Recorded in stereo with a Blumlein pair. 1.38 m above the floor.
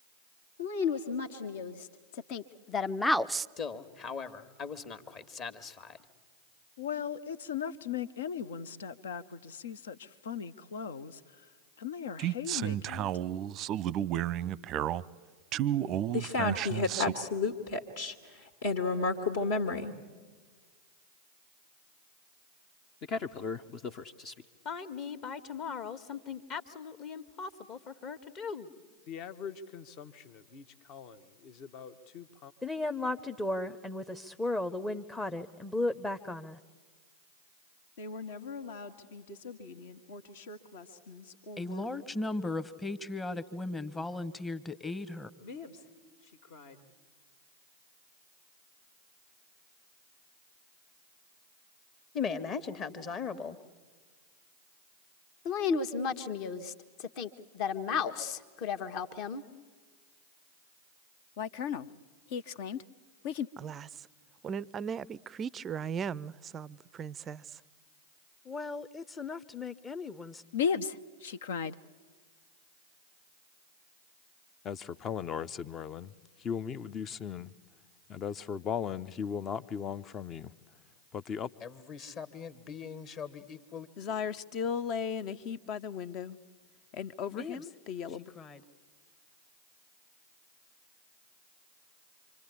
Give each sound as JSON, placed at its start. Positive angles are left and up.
{"t": 0.6, "sound": "a woman speaking", "azimuth_deg": 65, "distance_m": 2.0}
{"t": 3.6, "sound": "a man speaking", "azimuth_deg": 35, "distance_m": 1.7}
{"t": 6.8, "sound": "a woman speaking", "azimuth_deg": 65, "distance_m": 0.9}
{"t": 12.2, "sound": "a man speaking", "azimuth_deg": -35, "distance_m": 0.7}
{"t": 16.1, "sound": "a woman speaking", "azimuth_deg": 60, "distance_m": 1.9}
{"t": 23.0, "sound": "a man speaking", "azimuth_deg": 35, "distance_m": 0.8}
{"t": 24.6, "sound": "a woman speaking", "azimuth_deg": 40, "distance_m": 1.7}
{"t": 29.1, "sound": "a man speaking", "azimuth_deg": 40, "distance_m": 1.2}
{"t": 32.6, "sound": "a woman speaking", "azimuth_deg": 10, "distance_m": 0.8}
{"t": 38.0, "sound": "a woman speaking", "azimuth_deg": 55, "distance_m": 1.7}
{"t": 41.6, "sound": "a woman speaking", "azimuth_deg": 10, "distance_m": 1.1}
{"t": 45.4, "sound": "a woman speaking", "azimuth_deg": 55, "distance_m": 1.9}
{"t": 52.1, "sound": "a woman speaking", "azimuth_deg": 30, "distance_m": 1.6}
{"t": 55.5, "sound": "a woman speaking", "azimuth_deg": 40, "distance_m": 1.4}
{"t": 61.4, "sound": "a woman speaking", "azimuth_deg": 50, "distance_m": 0.8}
{"t": 63.6, "sound": "a woman speaking", "azimuth_deg": -25, "distance_m": 0.5}
{"t": 68.5, "sound": "a woman speaking", "azimuth_deg": 15, "distance_m": 0.8}
{"t": 70.5, "sound": "a woman speaking", "azimuth_deg": 60, "distance_m": 0.7}
{"t": 74.7, "sound": "a man speaking", "azimuth_deg": 25, "distance_m": 0.7}
{"t": 81.6, "sound": "a man speaking", "azimuth_deg": 35, "distance_m": 1.9}
{"t": 84.0, "sound": "a woman speaking", "azimuth_deg": 40, "distance_m": 0.8}
{"t": 87.3, "sound": "a woman speaking", "azimuth_deg": 25, "distance_m": 1.4}